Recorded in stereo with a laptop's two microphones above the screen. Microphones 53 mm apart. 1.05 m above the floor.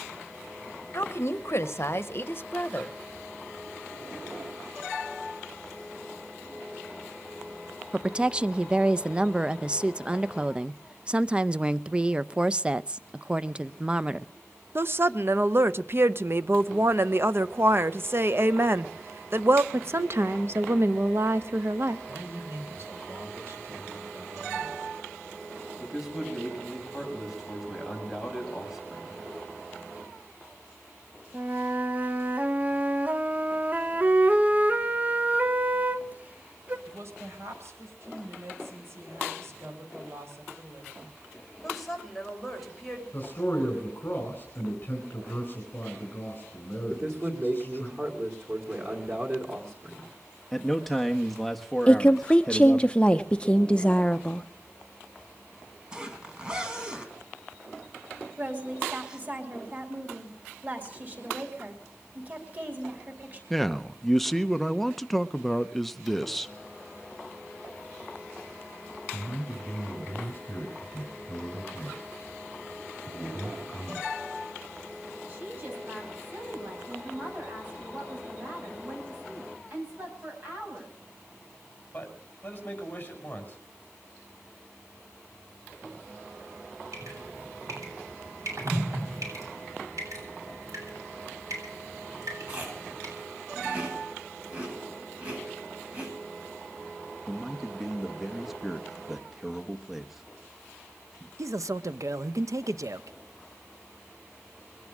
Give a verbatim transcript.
How can you criticize Edith's brother? For protection, he varies the number of his suits of underclothing, sometimes wearing three or four sets, according to the thermometer. So sudden an alert appeared to me both one and the other choir to say amen, that well... But sometimes a woman will lie through her life. But this would make me heartless toward my undoubted offspring. It was perhaps fifteen minutes since he had discovered the loss of the living. Though sudden an alert appeared... The story of the cross, an attempt to versify the gospel narrative. But this would make me heartless towards my undoubted offspring. At no time these last four hours... A complete change of life became desirable. Rosalie sat beside her without moving, lest she should awake her, and kept gazing at her picture. Now, you see, what I want to talk about is this. Let us make a wish at once. He might have been the very spirit of that terrible place. He's the sort of girl who can take a joke.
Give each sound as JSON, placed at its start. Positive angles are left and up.
{"t": 0.9, "sound": "a woman speaking", "side_deg": 50, "distance_m": 1.2}
{"t": 7.9, "sound": "a woman speaking", "side_deg": -20, "distance_m": 0.5}
{"t": 14.8, "sound": "a woman speaking", "side_deg": -45, "distance_m": 0.6}
{"t": 19.7, "sound": "a woman speaking", "side_deg": -50, "distance_m": 0.9}
{"t": 22.1, "sound": "a man speaking", "side_deg": -50, "distance_m": 3.5}
{"t": 25.8, "sound": "a man speaking", "side_deg": -5, "distance_m": 6.5}
{"t": 31.3, "sound": "a flute", "side_deg": -30, "distance_m": 1.0}
{"t": 36.9, "sound": "a woman speaking", "side_deg": -55, "distance_m": 4.5}
{"t": 41.6, "sound": "a woman speaking", "side_deg": 5, "distance_m": 6.0}
{"t": 43.1, "sound": "a man speaking", "side_deg": 35, "distance_m": 4.5}
{"t": 46.9, "sound": "a man speaking", "side_deg": -45, "distance_m": 2.5}
{"t": 50.5, "sound": "a man speaking", "side_deg": 5, "distance_m": 1.1}
{"t": 51.9, "sound": "a woman speaking", "side_deg": 20, "distance_m": 0.7}
{"t": 55.9, "sound": "a zipper", "side_deg": -15, "distance_m": 3.0}
{"t": 58.4, "sound": "a woman speaking", "side_deg": -35, "distance_m": 2.5}
{"t": 63.5, "sound": "a man speaking", "side_deg": 5, "distance_m": 0.7}
{"t": 69.1, "sound": "a man speaking", "side_deg": 30, "distance_m": 6.0}
{"t": 75.3, "sound": "a woman speaking", "side_deg": -30, "distance_m": 8.0}
{"t": 81.9, "sound": "a man speaking", "side_deg": 30, "distance_m": 5.5}
{"t": 86.9, "sound": "dripping", "side_deg": -70, "distance_m": 8.5}
{"t": 92.5, "sound": "chewing", "side_deg": -25, "distance_m": 9.0}
{"t": 97.3, "sound": "a man speaking", "side_deg": -5, "distance_m": 1.4}
{"t": 101.4, "sound": "a man speaking", "side_deg": -75, "distance_m": 0.6}